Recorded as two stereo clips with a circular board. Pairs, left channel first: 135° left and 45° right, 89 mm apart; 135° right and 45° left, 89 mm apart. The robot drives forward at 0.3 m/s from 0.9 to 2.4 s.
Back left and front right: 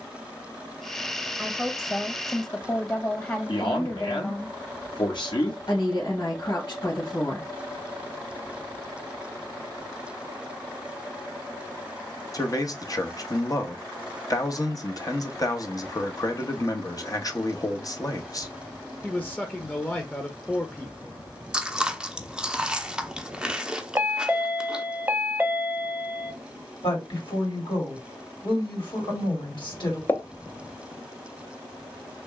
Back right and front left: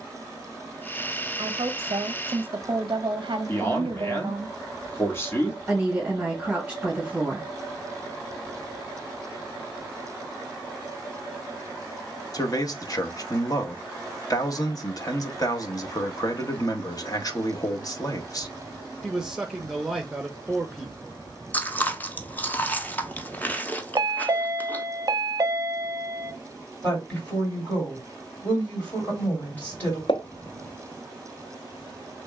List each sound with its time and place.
1.4 s a woman speaking: 55° left, 0.7 m; by 4.5 s 80° left, 0.6 m
3.5 s a man speaking: 160° left, 1.3 m
5.7 s a woman speaking: 120° left, 1.7 m
12.3 s a man speaking: straight behind, 0.8 m
19.0 s a man speaking: 120° left, 0.7 m
21.5 s chewing: 110° right, 0.6 m
23.9 s a chime: 15° left, 0.5 m
26.8 s a woman speaking: 150° left, 2.5 m
30.1 s a pop: 155° right, 0.8 m